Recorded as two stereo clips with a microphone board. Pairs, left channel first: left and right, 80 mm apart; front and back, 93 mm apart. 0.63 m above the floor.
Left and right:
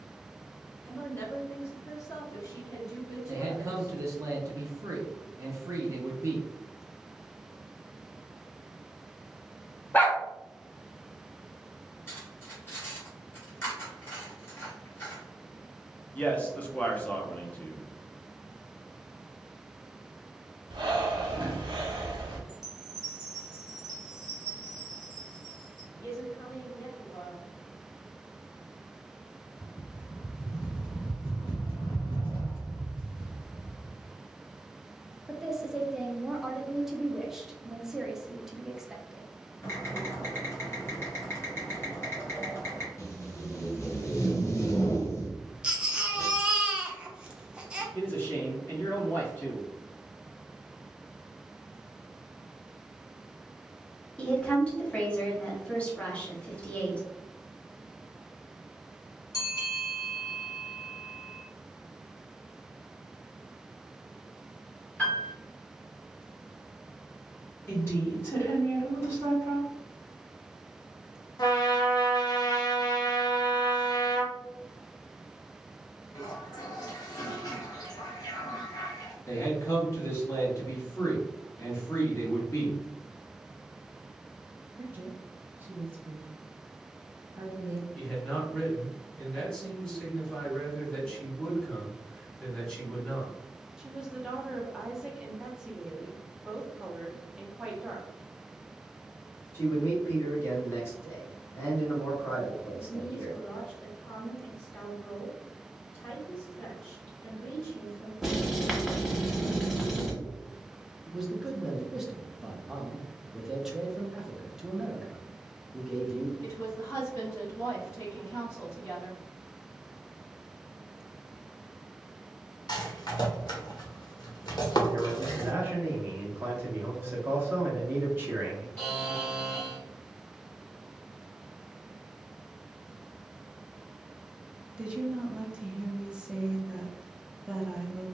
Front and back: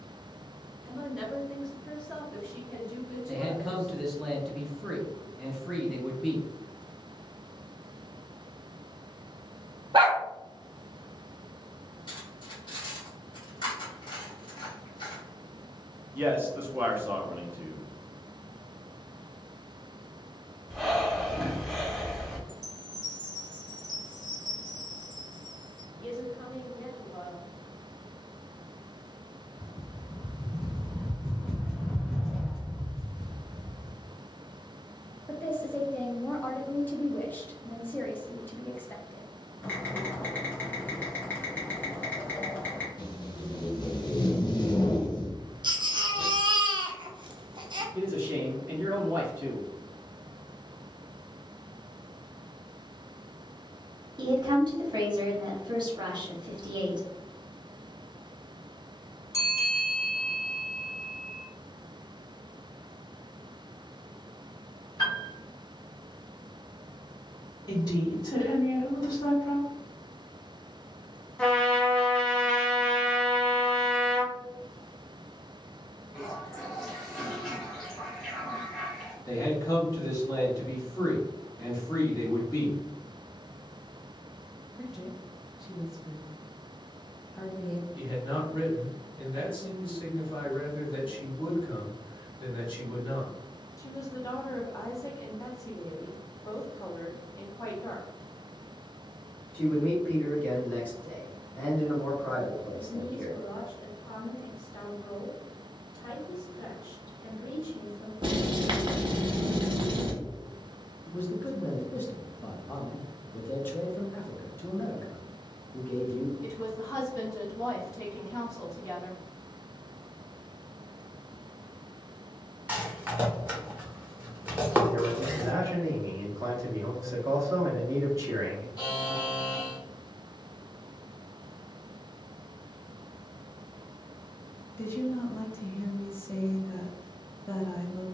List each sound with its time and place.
0.8 s a woman speaking: 130° left, 0.9 m; by 4.0 s 50° left, 1.8 m
3.3 s a man speaking: 85° right, 0.7 m
9.9 s a dog barking: 160° left, 0.7 m
12.1 s cutlery clinking: 30° left, 1.2 m
16.1 s a man speaking: 140° left, 0.6 m
20.7 s breathing: 90° right, 1.0 m
22.5 s a chime: 85° right, 1.6 m
25.9 s a woman speaking: 65° left, 1.5 m
29.6 s a rattle: 90° left, 1.3 m
35.3 s a woman speaking: 15° right, 0.6 m
39.6 s typing on a keyboard: 55° left, 1.0 m
43.0 s tape being pulled: 35° left, 0.6 m
45.6 s a baby crying: 165° right, 0.5 m
47.9 s a man speaking: 135° left, 1.3 m
54.2 s a woman speaking: 160° left, 1.0 m
59.3 s a bell: 50° left, 1.2 m
65.0 s a piano: 15° left, 1.2 m
67.7 s a woman speaking: 35° left, 1.5 m
71.4 s a trumpet: 80° left, 0.8 m
76.1 s a toilet flushing: 85° left, 1.2 m
79.3 s a man speaking: 40° left, 1.3 m
84.8 s a woman speaking: 100° right, 0.9 m
88.0 s a man speaking: 15° left, 1.6 m
93.8 s a woman speaking: 15° right, 0.8 m
99.5 s a man speaking: 60° left, 1.3 m
102.7 s a woman speaking: 30° left, 1.9 m
108.2 s writing: 175° right, 0.7 m
111.1 s a man speaking: 15° right, 0.6 m
116.4 s a woman speaking: 45° left, 1.3 m
122.7 s a rattle: 110° left, 0.8 m
124.9 s a man speaking: 140° right, 0.8 m
128.8 s a buzzer: 30° left, 1.6 m
134.8 s a woman speaking: 30° right, 0.6 m